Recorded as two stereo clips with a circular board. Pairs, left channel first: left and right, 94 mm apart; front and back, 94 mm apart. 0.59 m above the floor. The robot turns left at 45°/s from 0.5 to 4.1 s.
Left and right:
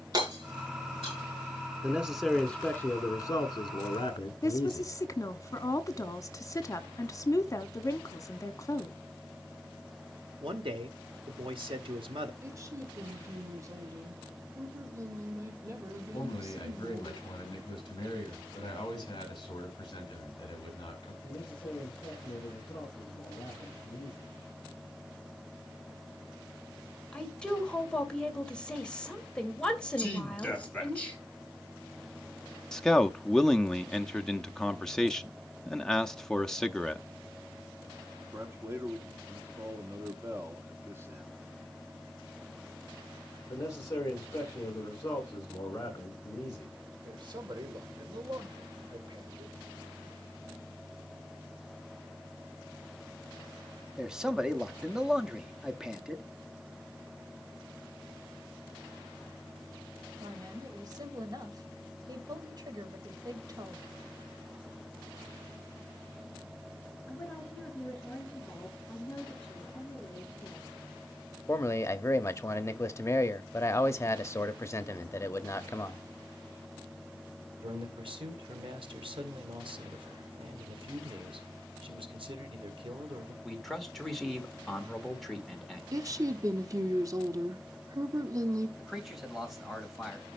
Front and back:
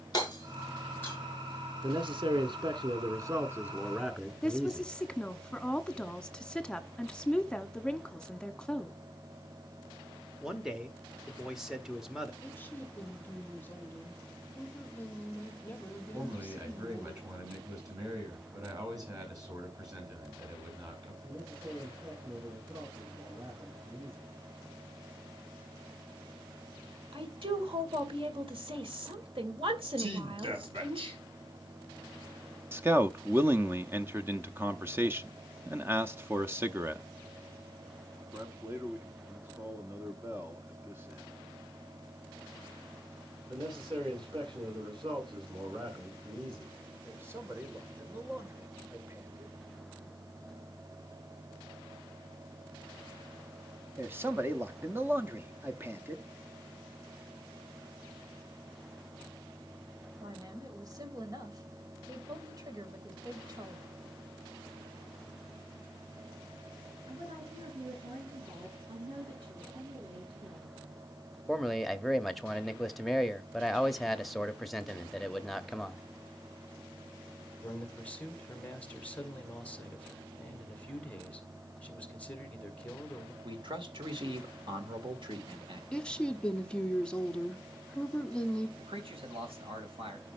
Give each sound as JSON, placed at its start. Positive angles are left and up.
{"t": 0.1, "sound": "hammering", "azimuth_deg": -45, "distance_m": 5.5}
{"t": 1.8, "sound": "a man speaking", "azimuth_deg": -160, "distance_m": 1.5}
{"t": 4.4, "sound": "a woman speaking", "azimuth_deg": 75, "distance_m": 1.2}
{"t": 10.4, "sound": "a man speaking", "azimuth_deg": -95, "distance_m": 1.6}
{"t": 12.4, "sound": "a woman speaking", "azimuth_deg": -60, "distance_m": 1.5}
{"t": 16.1, "sound": "a man speaking", "azimuth_deg": 130, "distance_m": 7.0}
{"t": 21.2, "sound": "a man speaking", "azimuth_deg": 120, "distance_m": 6.5}
{"t": 27.1, "sound": "a woman speaking", "azimuth_deg": 170, "distance_m": 2.5}
{"t": 30.0, "sound": "a man speaking", "azimuth_deg": 165, "distance_m": 4.0}
{"t": 32.7, "sound": "a man speaking", "azimuth_deg": 165, "distance_m": 0.7}
{"t": 38.3, "sound": "a man speaking", "azimuth_deg": -135, "distance_m": 1.3}
{"t": 43.5, "sound": "a man speaking", "azimuth_deg": 145, "distance_m": 6.5}
{"t": 47.0, "sound": "a man speaking", "azimuth_deg": -120, "distance_m": 2.0}
{"t": 54.0, "sound": "a man speaking", "azimuth_deg": -165, "distance_m": 0.8}
{"t": 60.2, "sound": "a woman speaking", "azimuth_deg": -135, "distance_m": 2.0}
{"t": 67.1, "sound": "a woman speaking", "azimuth_deg": 155, "distance_m": 6.0}
{"t": 71.5, "sound": "a man speaking", "azimuth_deg": 90, "distance_m": 1.0}
{"t": 77.6, "sound": "a man speaking", "azimuth_deg": -75, "distance_m": 2.0}
{"t": 83.4, "sound": "a man speaking", "azimuth_deg": 180, "distance_m": 2.5}
{"t": 85.9, "sound": "a woman speaking", "azimuth_deg": -75, "distance_m": 1.0}
{"t": 88.8, "sound": "a man speaking", "azimuth_deg": -175, "distance_m": 3.5}